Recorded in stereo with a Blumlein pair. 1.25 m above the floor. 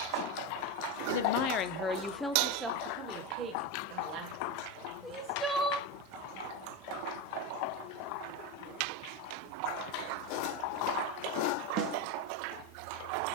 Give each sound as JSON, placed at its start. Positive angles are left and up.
{"t": 1.1, "sound": "a woman speaking", "azimuth_deg": 60, "distance_m": 0.6}
{"t": 5.0, "sound": "crying", "azimuth_deg": -5, "distance_m": 0.9}
{"t": 11.8, "sound": "a snare drum", "azimuth_deg": -40, "distance_m": 0.9}